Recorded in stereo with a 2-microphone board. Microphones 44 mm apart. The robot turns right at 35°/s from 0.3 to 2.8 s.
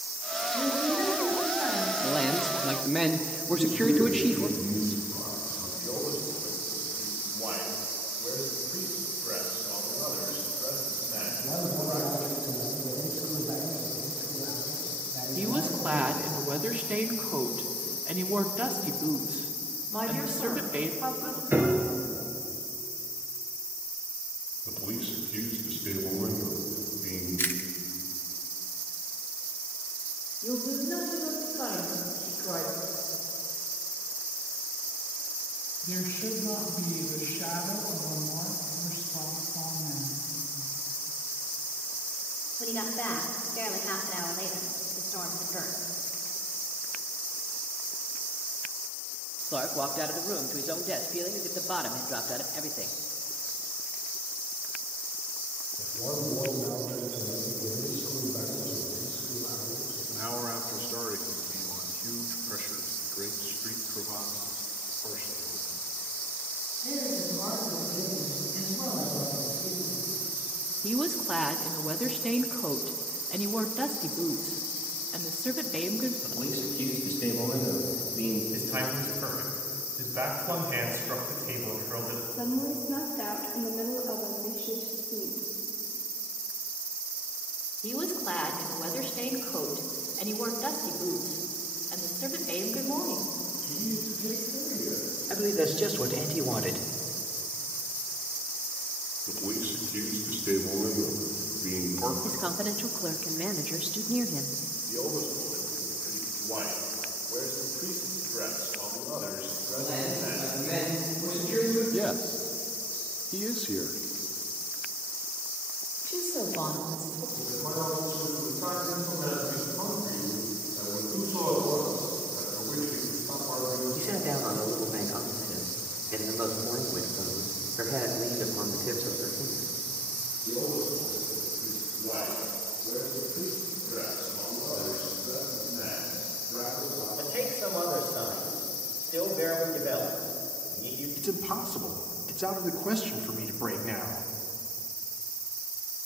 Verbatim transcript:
The lands, like the men, were secured to a chief. He was clad in a weather-stained coat, and he wore dusty boots. My and dear the servant bade him. The police accused the stableman of being... You'll do nothing of the kind, she cried. There should not be the shadow of a mark or spot upon man. When he got back, barely half an hour later, the storm had burst. Clark walked out of the room to his own desk, feeling as if the bottom had dropped out of everything. If one was now ready to make the school back to school hours. An hour after starting, it came on huge pressure. The great street crevasses partially open. There is a mark of business as well as of He was clad in a weather-stained coat, and he wore dusty boots. And the servant bade him good. The police accused the stableman of being... His timing was perfect. His back-flung hand struck the table and hurled it. Suddenly snapped out in the middle of a vicious scene. He was clad in a weather-stained coat, and he wore dusty boots. And the servant bade him good morning. I believe that's just what Auntie wanted. The police accused the stableman of being part of... His confidential clerk and manager stood near him. The oldest woman, pretty white, wears the priest's dress, while the others dress as men. Yes, he is here. She's so fond. My officer was assigned to the country, and when you saw it was, after which he could stop arguing. She sat down on a little bank opposite him, in the most languid pose, her head leaned upon the tips of her fingers. The oldest woman, pretty white, wears the priest's dress, while the others dress as men. But take some other sign. Still barely developed. It's impossible. It's out of the question for me to break now.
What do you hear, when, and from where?
0.5 s a woman speaking: 80° right, 4.5 m; by 1.9 s 30° right, 4.5 m
2.0 s a man speaking: 10° left (ahead or behind), 0.6 m; by 4.5 s centre (ahead or behind), 0.6 m
3.5 s a man speaking: 75° right (ahead or behind), 5 m
5.8 s a man speaking: 45° right (ahead or behind), 3.5 m
11.3 s a man speaking: 30° right (ahead or behind), 3 m
15.3 s a woman speaking: 30° right (ahead or behind), 1.0 m
19.9 s a woman speaking: 10° right (ahead or behind), 1.7 m
21.5 s a piano: 50° right (ahead or behind), 1.8 m
24.6 s a man speaking: 5° right (ahead or behind), 2.5 m
27.4 s chewing: 50° left (ahead or behind), 0.6 m
30.4 s a woman speaking: 55° left (ahead or behind), 2.0 m
35.8 s a woman speaking: 75° left (ahead or behind), 3 m
42.6 s a woman speaking: 50° left (ahead or behind), 1.8 m
49.5 s a man speaking: 10° left (ahead or behind), 0.6 m
55.8 s a man speaking: 40° left (ahead or behind), 3 m
60.1 s a man speaking: 45° right (ahead or behind), 1.2 m
66.8 s a man speaking: 20° right (ahead or behind), 5.5 m
70.8 s a woman speaking: 10° left (ahead or behind), 0.5 m
76.2 s a man speaking: 70° left (ahead or behind), 3 m
78.5 s a man speaking: 65° right (ahead or behind), 2 m
82.3 s a woman speaking: 45° left (ahead or behind), 1.2 m
87.8 s a woman speaking: 30° left (ahead or behind), 1.5 m
93.6 s a man speaking: 5° left (ahead or behind), 5.5 m
95.3 s a man speaking: 15° right (ahead or behind), 1.3 m
99.3 s a man speaking: 50° right (ahead or behind), 1.7 m
102.2 s a woman speaking: 20° right (ahead or behind), 0.6 m
104.9 s a man speaking: 55° right (ahead or behind), 2.5 m
109.7 s a man speaking: 25° right (ahead or behind), 7 m
111.9 s a man speaking: 10° left (ahead or behind), 0.6 m
116.0 s a woman speaking: 70° left (ahead or behind), 2 m
117.4 s a man speaking: 70° right (ahead or behind), 5 m
124.0 s a man speaking: 50° right (ahead or behind), 1.7 m
130.4 s a man speaking: 70° right (ahead or behind), 7 m
137.2 s a man speaking: 60° right (ahead or behind), 2.5 m
141.2 s a man speaking: centre (ahead or behind), 1.1 m